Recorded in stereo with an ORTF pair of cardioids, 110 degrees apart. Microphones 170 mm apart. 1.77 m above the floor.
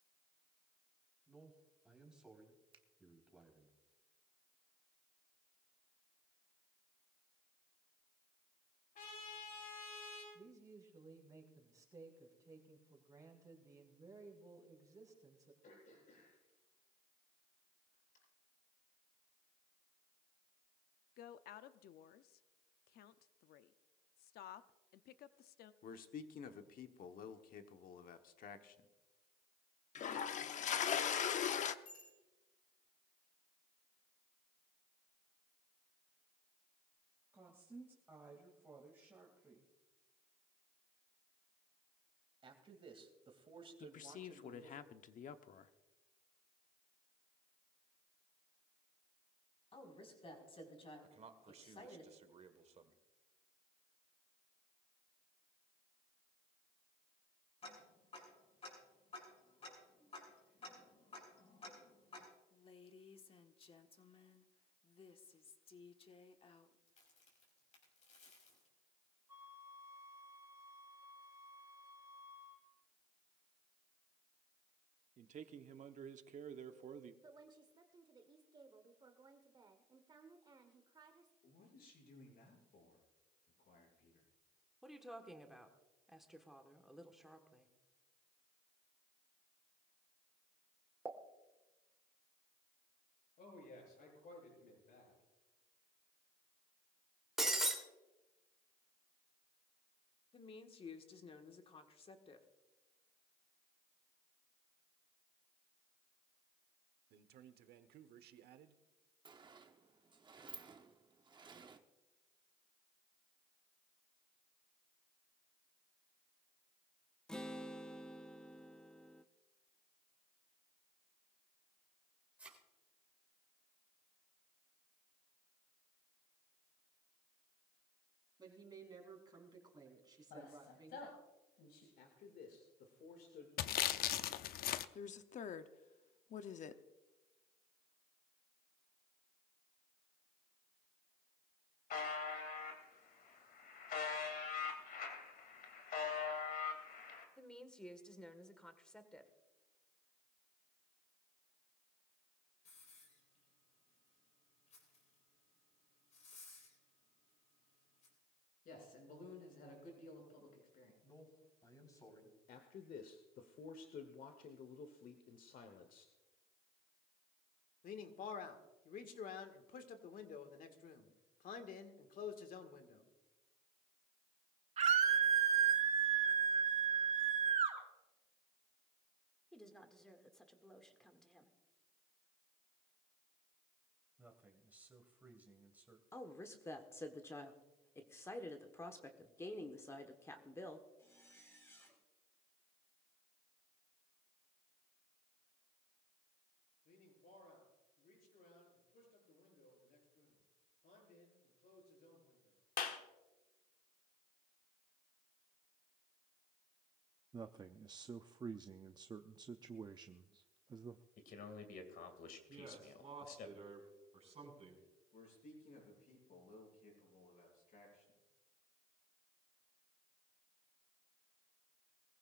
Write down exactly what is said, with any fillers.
No, I am sorry, he replied. These usually make the mistake of taking for granted the invariable existence of... Go out of doors, count three, stop, and pick up the stone. We're speaking of a people little capable of abstraction. Constance eyed her father sharply. After this, the four stood. He perceived what had happened to the uproar. I'll risk that, said the child. I cannot pursue Excited. this disagreeable subject. Ladies and gentlemen, this is D J Out. In taking him under his care, therefore, the... But when she slipped into the east gable before going to bed and found that Anne had cried her... What is she doing that for? Inquired Peter. What are you talking about? Asked her father, a little sharply. Oh, yes, I quite admit that. The means used is known as a contraceptive. Then turning to Vancouver, she added, But he may never come to claim it, she said, laughing. After this, the four stood... There's a third. What is it? The means used is known as a contraceptive. Yes, and Balloon has had a good deal of public experience. No, I am sorry. After this, the four stood watching the little fleet in silence. Leaning far out, he reached around and pushed up the window of the next room, climbed in and closed his own window. He does not deserve that such a blow should come to him. Nothing is so freezing and certain. I'll risk that, said the child, excited at the prospect of gaining the side of Captain Bill. Leaning far out, he reached around and pushed up the window of the next room, climbed in and closed his own window. Nothing is so freezing in certain situations as the... It can only be accomplished piecemeal. Yes, lost it or, or something. We're speaking of a people little capable of abstraction.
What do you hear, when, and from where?
1.3 s a man speaking: 5° right, 4.5 m
2.7 s a finger snap: 30° right, 1.3 m
8.9 s a trumpet: 55° left, 8.5 m
10.3 s a man speaking: 20° right, 5 m
15.6 s throat clearing: 55° left, 9 m
21.2 s a woman speaking: 70° left, 0.7 m
25.8 s a man speaking: 60° left, 1.2 m
29.9 s a toilet flushing: 45° left, 0.6 m
31.9 s a bicycle bell: 55° left, 9 m
37.3 s a woman speaking: 15° right, 2.5 m
42.4 s a man speaking: 30° right, 2.5 m
43.8 s a man speaking: 50° left, 1.0 m
49.7 s a woman speaking: 35° left, 5 m
51.0 s a man speaking: 40° right, 1.7 m
57.6 s ticking: 35° left, 6.5 m
62.5 s a woman speaking: 35° left, 1.5 m
66.9 s a crack: 45° left, 5.5 m
69.3 s a flute: 15° right, 1.8 m
75.2 s a man speaking: 50° right, 1.2 m
77.2 s a woman speaking: 25° right, 1.3 m
81.4 s a man speaking: 60° left, 7 m
84.8 s a woman speaking: straight ahead, 1.5 m
91.0 s a pop: 15° right, 1.6 m
93.4 s a man speaking: 60° left, 9 m
97.4 s breaking glass: 5° right, 3 m
100.3 s a woman speaking: 35° left, 1.7 m
107.1 s a man speaking: 70° right, 1.2 m
109.2 s a sliding door: 25° right, 1.0 m
117.3 s a guitar: 5° left, 0.5 m
122.4 s a thud: 10° right, 4 m
128.4 s a woman speaking: 25° right, 4 m
130.3 s a man speaking: 70° left, 2.5 m
132.0 s a man speaking: 65° left, 2 m
133.6 s sawing: 65° left, 0.6 m
134.9 s a woman speaking: 50° left, 0.8 m
141.9 s a buzzer: 60° left, 3 m
147.4 s a woman speaking: 5° left, 1.6 m
152.7 s a hiss: 45° left, 4 m
158.7 s a man speaking: 55° left, 7 m
161.0 s a man speaking: 20° left, 4.5 m
162.5 s a man speaking: 55° left, 1.3 m
167.8 s a man speaking: 55° left, 1.9 m
174.8 s a scream: 40° right, 5 m
179.5 s a woman speaking: 5° left, 2 m
184.2 s a man speaking: 10° right, 1.9 m
186.1 s a woman speaking: 15° left, 1.4 m
191.0 s a zipper: 15° left, 3.5 m
196.8 s a man speaking: 60° left, 9 m
202.8 s a clap: 55° left, 1.6 m
207.3 s a man speaking: 25° right, 0.5 m
211.2 s a man speaking: 60° left, 2.5 m
212.5 s a man speaking: 35° right, 6 m
215.1 s a man speaking: 50° left, 8 m